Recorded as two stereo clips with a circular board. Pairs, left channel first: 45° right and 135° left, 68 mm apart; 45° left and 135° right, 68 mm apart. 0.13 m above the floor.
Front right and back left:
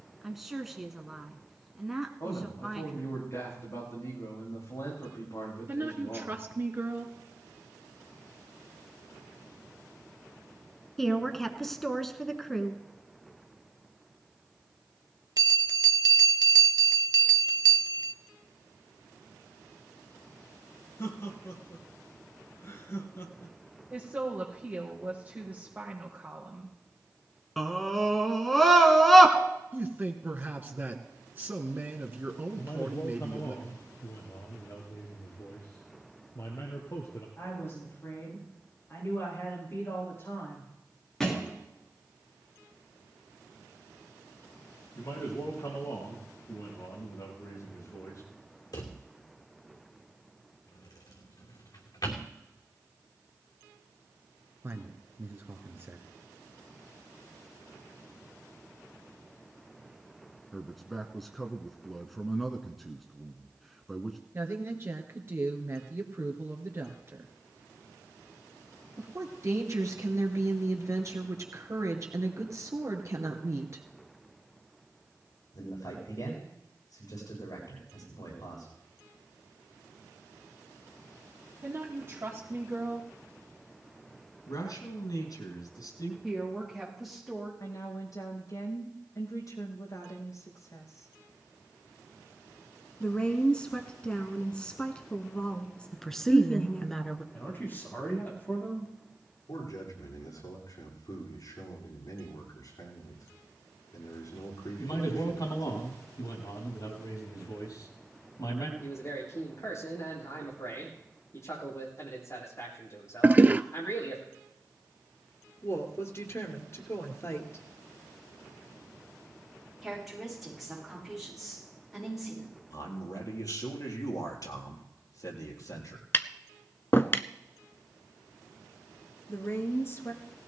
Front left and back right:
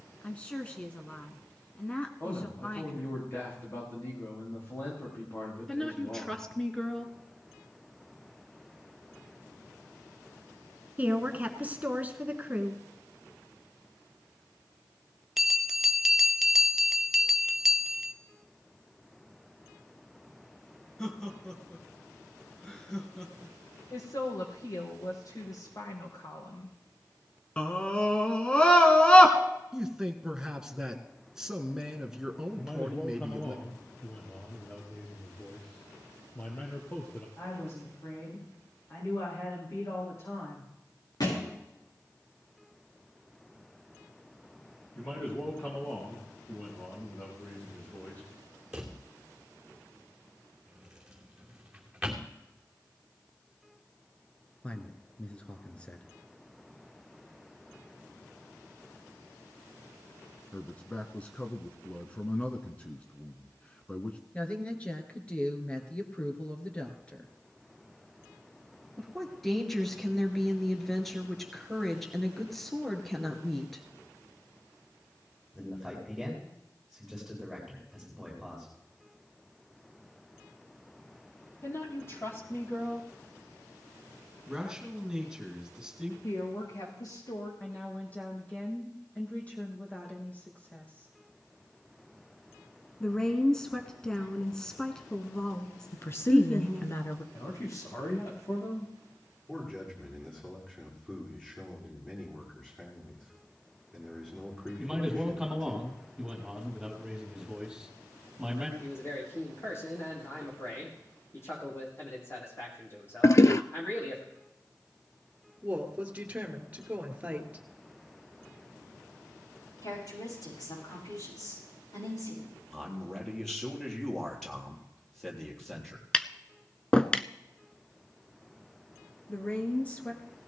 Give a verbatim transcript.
I'm sure she is alive, and that Oh we shall no, I find told him her. you were daft about the Negro, and the philanthropy part of it Cannot was you wrong. trust me, girl? Here were kept the stores for the crew. His sole appeal was to the spinal column. Ah! You think perhaps that some man of your own might party well may come be along, he went on without raising his voice. My men are posted. I wasn't afraid. I knew I had him beat all the time. You might as well come along, he went on without raising his voice. Finally, Missus Hawkins said. Herbert's back was covered with blood from another contused wound, by which nothing that Jack could do met the approval of the doctor. Of what dangers can there be in the adventure which courage and a good sword cannot meet? Then the fight began, suggested the rector as the boy paused. Cannot you trust me, girl? Rational nature is distinct. Here were kept the store. I now went down again and returned without any success. The rain swept down in spiteful volleys. The pursuing a matter. Aren't you sorry for them? Poor judgment in the selection of food is shown in many workers' families, and there is no appreciation. You might as well come along, he went on without raising his voice. My rent. He was a very keen person, and I'm afraid he chuckled with evident satisfaction to himself. I'm really afraid. Wolf was determined to go and fight. Characteristics of Confucius, an incident. I'm ready as soon as you are, Tom, said the eccentric. The rain swept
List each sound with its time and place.
0.2 s a woman speaking: 55° left, 1.1 m
2.2 s a man speaking: 5° right, 8.5 m
5.7 s a woman speaking: 120° left, 1.8 m
11.0 s a woman speaking: 125° right, 1.2 m
15.4 s a bell: 140° left, 0.5 m
21.0 s laughter: 30° right, 2.5 m
23.9 s a woman speaking: 65° left, 4.5 m
27.6 s a scream: 35° left, 1.3 m
29.7 s a man speaking: 155° left, 1.6 m
32.6 s a man speaking: 20° right, 2.5 m
37.4 s a woman speaking: 5° left, 9 m
41.2 s a thud: 35° left, 6 m
45.0 s a man speaking: 20° right, 5.5 m
48.7 s a drawer: 55° right, 3 m
54.6 s a man speaking: 105° left, 1.7 m
60.5 s a man speaking: 40° left, 1.2 m
64.3 s a woman speaking: 105° left, 2.5 m
69.0 s a woman speaking: 130° left, 2.5 m
75.5 s a man speaking: 40° right, 8 m
81.6 s a woman speaking: 85° left, 4 m
84.5 s a man speaking: 55° right, 5 m
86.2 s a woman speaking: 45° left, 6.5 m
87.6 s a woman speaking: 20° right, 5.5 m
93.0 s a woman speaking: 15° right, 1.2 m
95.9 s a woman speaking: 35° left, 1.3 m
97.3 s a man speaking: 15° left, 7 m
99.5 s a man speaking: 35° right, 8 m
104.8 s a man speaking: 55° right, 4.5 m
108.8 s a man speaking: 5° right, 6.5 m
113.2 s a toilet flushing: 75° left, 0.5 m
115.6 s a woman speaking: 75° right, 2 m
119.8 s a woman speaking: 45° left, 9 m
122.7 s a man speaking: 40° right, 3.5 m
126.1 s tapping: 25° right, 0.6 m
129.3 s a woman speaking: 15° right, 1.7 m